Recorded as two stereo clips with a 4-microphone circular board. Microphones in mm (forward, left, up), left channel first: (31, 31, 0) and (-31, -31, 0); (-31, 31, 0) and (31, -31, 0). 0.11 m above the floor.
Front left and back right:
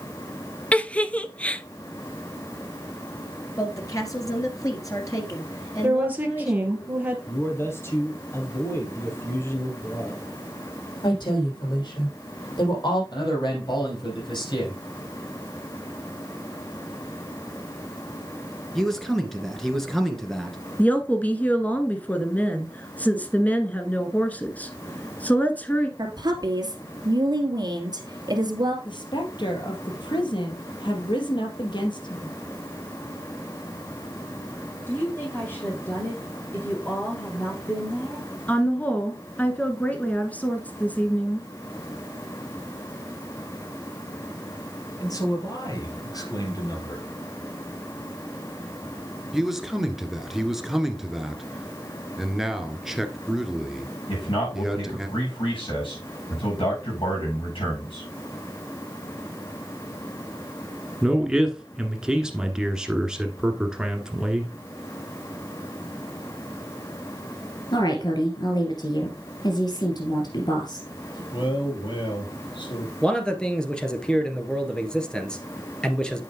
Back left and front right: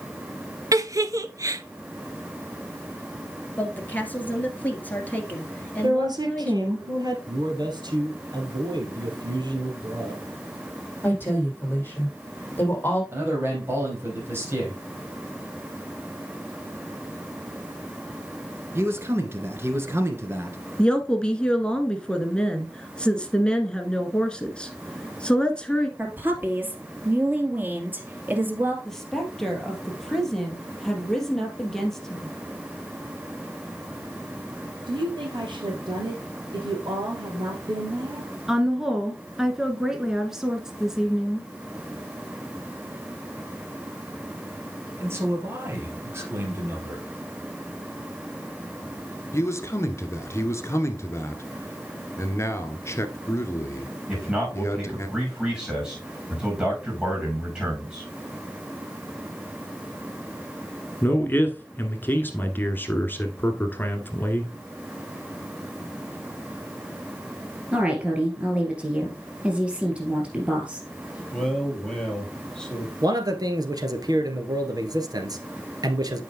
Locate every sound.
0.7 s a giggle: 25° right, 0.5 m
3.6 s a woman speaking: 70° left, 1.8 m
5.8 s a woman speaking: 65° right, 2 m
7.3 s a man speaking: 15° right, 3 m
11.0 s a woman speaking: 70° left, 4 m
13.1 s a man speaking: 15° left, 5 m
18.8 s a man speaking: 35° right, 1.7 m
20.8 s a woman speaking: 75° left, 1.2 m
26.0 s a woman speaking: 110° right, 2 m
28.9 s a woman speaking: 50° left, 2.5 m
34.9 s a woman speaking: 20° right, 3.5 m
38.5 s a woman speaking: 30° left, 1.1 m
45.0 s a man speaking: 10° left, 3 m
49.3 s a man speaking: 140° left, 1.2 m
54.1 s a man speaking: 35° left, 7 m
61.0 s a man speaking: 155° left, 1.3 m
67.7 s a woman speaking: 30° left, 2 m
71.3 s a man speaking: 55° left, 3 m
73.0 s a man speaking: 30° right, 1.7 m